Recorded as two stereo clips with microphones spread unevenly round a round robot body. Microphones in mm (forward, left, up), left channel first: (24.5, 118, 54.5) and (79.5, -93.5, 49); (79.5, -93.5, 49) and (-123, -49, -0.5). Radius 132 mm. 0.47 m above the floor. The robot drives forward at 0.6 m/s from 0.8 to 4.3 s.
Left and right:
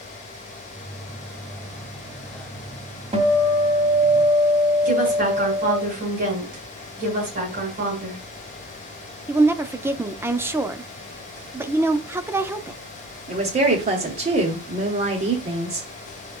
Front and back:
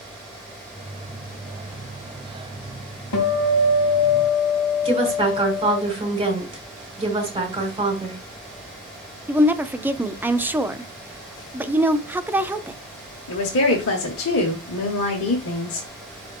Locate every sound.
3.1 s a guitar: 10° right, 2 m; by 5.8 s 15° right, 1.5 m
4.8 s a woman speaking: 130° right, 4 m
9.3 s a woman speaking: 145° right, 0.8 m
13.3 s a woman speaking: 30° right, 1.9 m